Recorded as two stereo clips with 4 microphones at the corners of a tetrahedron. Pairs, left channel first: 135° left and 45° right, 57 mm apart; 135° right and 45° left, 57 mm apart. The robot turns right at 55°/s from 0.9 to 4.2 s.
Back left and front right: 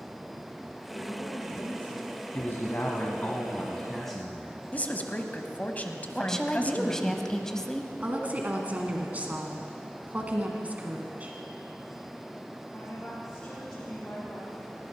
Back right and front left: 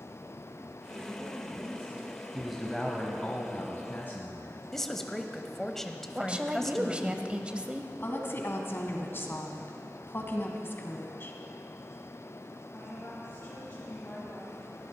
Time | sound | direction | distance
0.9 | a woman speaking | 125° left | 5 m
2.3 | a man speaking | 125° left | 1.4 m
4.7 | a woman speaking | 150° left | 1.0 m
6.2 | a woman speaking | 75° left | 0.9 m
8.0 | a woman speaking | 100° right | 2 m
12.7 | a woman speaking | 170° left | 5.5 m